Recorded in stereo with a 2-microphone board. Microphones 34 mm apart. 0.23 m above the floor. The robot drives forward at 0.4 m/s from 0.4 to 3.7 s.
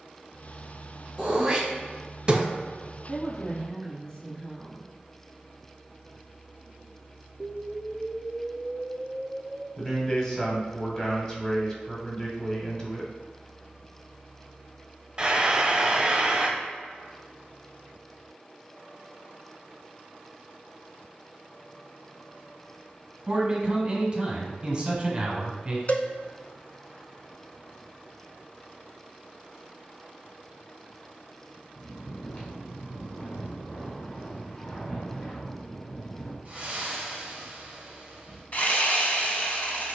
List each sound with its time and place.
1.2 s throat clearing: 25° right (ahead or behind), 1.4 m; by 2.5 s 30° right (ahead or behind), 1.2 m
3.1 s a woman speaking: 25° left (ahead or behind), 1.3 m; by 4.9 s 20° left (ahead or behind), 1.5 m
7.4 s an explosion: 10° right (ahead or behind), 0.8 m
9.8 s a man speaking: 20° left (ahead or behind), 1.0 m
15.2 s frying: 25° right (ahead or behind), 0.7 m
23.3 s a man speaking: 20° right (ahead or behind), 1.1 m
25.9 s a cowbell: 50° left (ahead or behind), 0.5 m
31.8 s snoring: 30° left (ahead or behind), 1.6 m
36.5 s breathing: 35° right (ahead or behind), 1.8 m
38.5 s sawing: 45° left (ahead or behind), 0.8 m